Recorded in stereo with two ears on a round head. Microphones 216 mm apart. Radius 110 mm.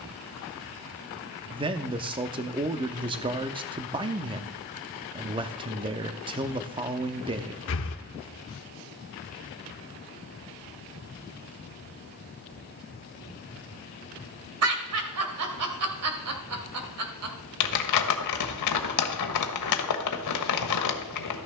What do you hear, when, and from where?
1.5 s a man speaking: 20° right (ahead or behind), 0.7 m
7.7 s breathing: 50° left (ahead or behind), 0.8 m
14.6 s laughter: 65° right (ahead or behind), 2.5 m
17.6 s crumpling: 85° left, 1.2 m